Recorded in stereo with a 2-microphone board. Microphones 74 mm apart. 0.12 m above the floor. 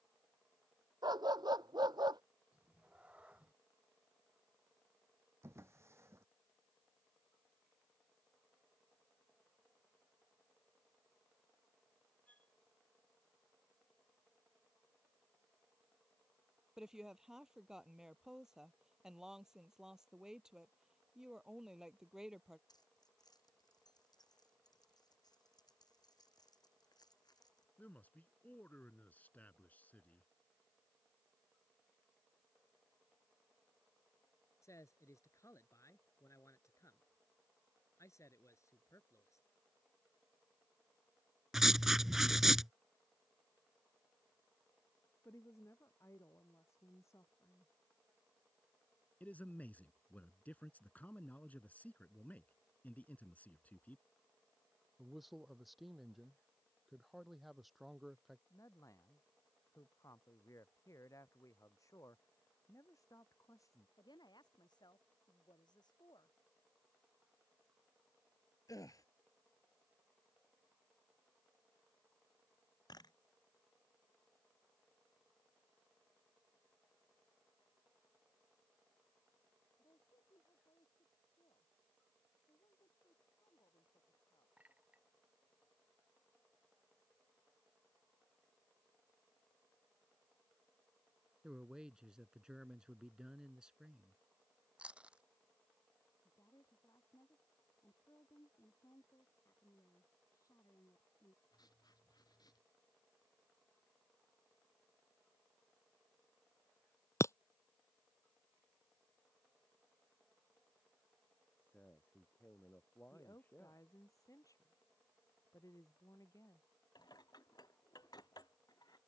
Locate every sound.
1.0 s a dog barking: 75° right (ahead or behind)
2.5 s a cat meowing: 20° right (ahead or behind)
5.4 s a drawer: 35° right (ahead or behind)
12.3 s a flute: 20° left (ahead or behind)
16.8 s a woman speaking: 10° right (ahead or behind)
22.7 s keys jangling: 70° left (ahead or behind)
27.8 s a man speaking: 25° left (ahead or behind)
34.6 s a man speaking: 45° left (ahead or behind)
41.5 s writing: 5° right (ahead or behind)
45.2 s a woman speaking: 40° left (ahead or behind)
49.2 s a man speaking: 25° left (ahead or behind)
55.0 s a man speaking: centre (ahead or behind)
58.5 s a man speaking: 45° left (ahead or behind)
64.0 s a woman speaking: 75° left (ahead or behind)
68.7 s a gasp: 55° left (ahead or behind)
72.9 s a camera shutter: 65° left (ahead or behind)
79.8 s a woman speaking: 80° left
84.6 s a clink: 20° right (ahead or behind)
91.4 s a man speaking: 10° right (ahead or behind)
94.8 s chewing: 15° right (ahead or behind)
96.2 s a woman speaking: 50° left (ahead or behind)
101.5 s writing: 60° left (ahead or behind)
107.2 s breaking glass: 40° left (ahead or behind)
111.6 s a man speaking: 25° left (ahead or behind)
113.1 s a woman speaking: 50° left (ahead or behind)
117.0 s dishes clattering: 65° left (ahead or behind)